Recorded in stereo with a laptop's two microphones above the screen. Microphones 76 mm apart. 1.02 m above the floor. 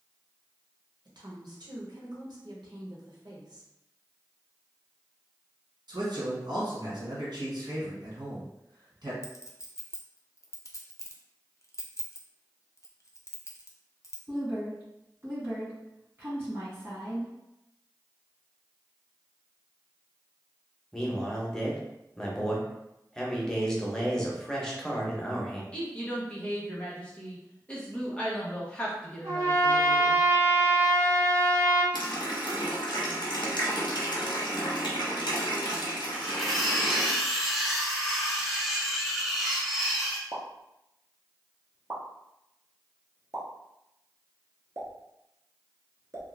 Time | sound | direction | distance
1.1 | a woman speaking | 70° right (ahead or behind) | 1.1 m
5.9 | a man speaking | 70° right (ahead or behind) | 1.3 m
9.2 | a clink | 45° left (ahead or behind) | 0.6 m
14.3 | a woman speaking | 25° right (ahead or behind) | 1.6 m
20.9 | a man speaking | 10° left (ahead or behind) | 0.6 m
25.7 | a woman speaking | 15° left (ahead or behind) | 1.2 m
29.2 | a trumpet | 35° right (ahead or behind) | 1.0 m
31.9 | a running tap | 85° left | 0.7 m
36.1 | cutlery clinking | centre (ahead or behind) | 0.8 m
40.3 | a pop | 45° right (ahead or behind) | 0.9 m